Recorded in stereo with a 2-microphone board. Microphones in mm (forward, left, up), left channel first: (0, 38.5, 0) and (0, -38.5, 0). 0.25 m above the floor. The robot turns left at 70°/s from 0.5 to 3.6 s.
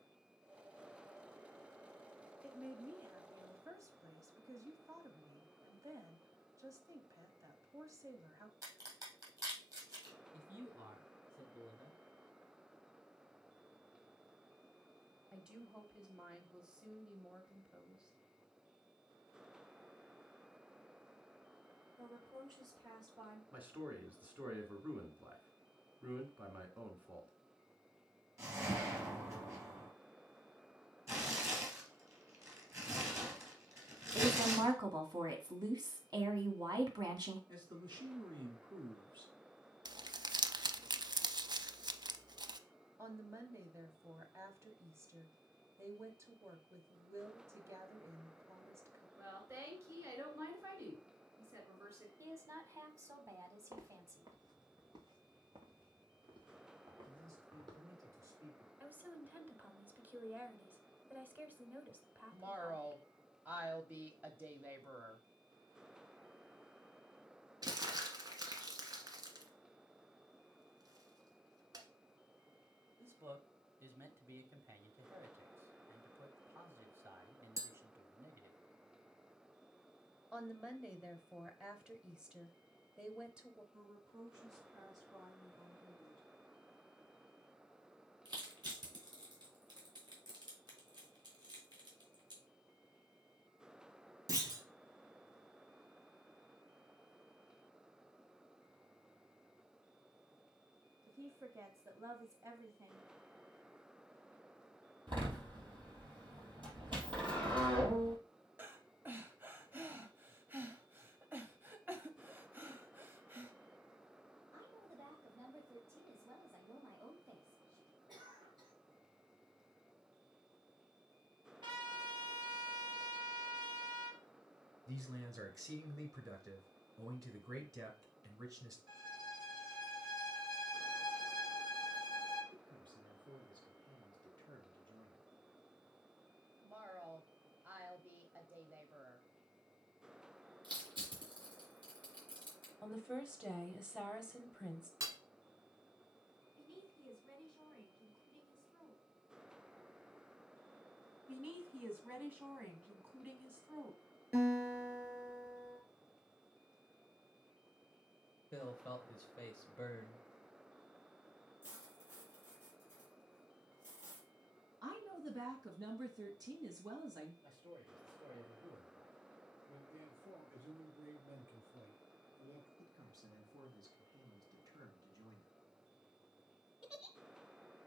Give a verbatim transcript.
It made me happy in the first place because you thought of me. And then, just think, Pet, that poor sailor, how... If you are, said Belinda. I do hope his mind will soon be more composed. A reproach is passed by... My story is the story of a ruined life. Ruined by my own fault. It is remarkable for its loose, airy, wide-branching... As the machinery improves... On the Monday, therefore, after Easter, they went to work with a will to gather in the promised couple. Well, thank ye, I don't mind if I do. He said reverse it. He is not half so bad as he fancied. I was so intent upon these peculiarities that I scarcely noticed the path. Tomorrow, I'll be a day laborer. This book is meant to be a companion to Heretics and to put the positive side in addition to the negative. On the Monday, therefore, after Easter, they went to work. The reproaches passed by me unheeded. He forgets that love is everything. These lands are exceedingly productive, owing to the great depth and richness. Tomorrow, I'll be a day laborer. On the first day, a Saracen prince. Beneath he is reddish orange, including his throat. Beneath he is reddish orange, including his throat. Phil felt his face burn. I know the back of number thirteen as well as I... My story is the story of a ruin. When the inform is only brave men can fight. Look, Whitcomb and four of his companions determined to join him.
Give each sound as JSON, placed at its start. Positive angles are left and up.
{"t": 2.4, "sound": "a woman speaking", "azimuth_deg": -5, "distance_m": 1.3}
{"t": 8.6, "sound": "a crack", "side_deg": -40, "distance_m": 3.5}
{"t": 10.3, "sound": "a man speaking", "side_deg": -30, "distance_m": 3.0}
{"t": 15.3, "sound": "a woman speaking", "side_deg": -10, "distance_m": 1.2}
{"t": 22.0, "sound": "a woman speaking", "side_deg": -55, "distance_m": 5.0}
{"t": 23.5, "sound": "a man speaking", "side_deg": -20, "distance_m": 2.0}
{"t": 28.4, "sound": "a whoosh", "side_deg": -35, "distance_m": 3.0}
{"t": 31.1, "sound": "tearing paper", "side_deg": -35, "distance_m": 2.5}
{"t": 34.1, "sound": "a woman speaking", "side_deg": -55, "distance_m": 1.9}
{"t": 37.5, "sound": "a man speaking", "side_deg": -60, "distance_m": 2.5}
{"t": 39.9, "sound": "crumpling", "side_deg": -55, "distance_m": 0.5}
{"t": 43.0, "sound": "a woman speaking", "side_deg": -30, "distance_m": 1.3}
{"t": 49.2, "sound": "a woman speaking", "side_deg": -35, "distance_m": 3.0}
{"t": 52.2, "sound": "a woman speaking", "side_deg": -35, "distance_m": 1.4}
{"t": 53.7, "sound": "footsteps", "side_deg": -40, "distance_m": 2.5}
{"t": 57.0, "sound": "a man speaking", "side_deg": -40, "distance_m": 3.0}
{"t": 58.8, "sound": "a woman speaking", "side_deg": -20, "distance_m": 1.2}
{"t": 62.3, "sound": "a woman speaking", "side_deg": -20, "distance_m": 1.3}
{"t": 67.6, "sound": "crumpling", "side_deg": -50, "distance_m": 1.3}
{"t": 73.0, "sound": "a man speaking", "side_deg": -25, "distance_m": 1.1}
{"t": 77.6, "sound": "tapping", "side_deg": -40, "distance_m": 0.9}
{"t": 80.3, "sound": "a woman speaking", "side_deg": -10, "distance_m": 1.1}
{"t": 83.7, "sound": "a woman speaking", "side_deg": -50, "distance_m": 3.5}
{"t": 88.2, "sound": "crushing", "side_deg": -55, "distance_m": 3.0}
{"t": 94.3, "sound": "a clunk", "side_deg": -45, "distance_m": 1.6}
{"t": 101.1, "sound": "a woman speaking", "side_deg": -35, "distance_m": 1.0}
{"t": 105.1, "sound": "a door slam", "side_deg": -70, "distance_m": 5.0}
{"t": 108.6, "sound": "breathing", "side_deg": -20, "distance_m": 0.9}
{"t": 114.5, "sound": "a woman speaking", "side_deg": -30, "distance_m": 1.5}
{"t": 118.1, "sound": "a cough", "side_deg": -55, "distance_m": 5.0}
{"t": 121.6, "sound": "a trumpet", "side_deg": -70, "distance_m": 2.5}
{"t": 124.9, "sound": "a man speaking", "side_deg": -40, "distance_m": 2.5}
{"t": 128.9, "sound": "a violin", "side_deg": -55, "distance_m": 5.0}
{"t": 132.5, "sound": "a man speaking", "side_deg": -65, "distance_m": 3.0}
{"t": 136.6, "sound": "a woman speaking", "side_deg": -20, "distance_m": 0.9}
{"t": 140.6, "sound": "crushing", "side_deg": -70, "distance_m": 4.0}
{"t": 142.8, "sound": "a woman speaking", "side_deg": -5, "distance_m": 1.3}
{"t": 145.0, "sound": "hammering", "side_deg": -40, "distance_m": 0.7}
{"t": 146.6, "sound": "a woman speaking", "side_deg": -5, "distance_m": 2.0}
{"t": 151.3, "sound": "a woman speaking", "side_deg": -20, "distance_m": 1.9}
{"t": 154.3, "sound": "a guitar", "side_deg": -20, "distance_m": 2.0}
{"t": 158.5, "sound": "a man speaking", "side_deg": 20, "distance_m": 1.0}
{"t": 161.6, "sound": "cutlery clinking", "side_deg": -35, "distance_m": 4.0}
{"t": 164.8, "sound": "a woman speaking", "side_deg": -50, "distance_m": 3.0}
{"t": 167.4, "sound": "a man speaking", "side_deg": -55, "distance_m": 5.0}
{"t": 169.9, "sound": "a man speaking", "side_deg": -30, "distance_m": 4.5}
{"t": 172.8, "sound": "a man speaking", "side_deg": -50, "distance_m": 2.5}
{"t": 176.8, "sound": "a giggle", "side_deg": -5, "distance_m": 0.9}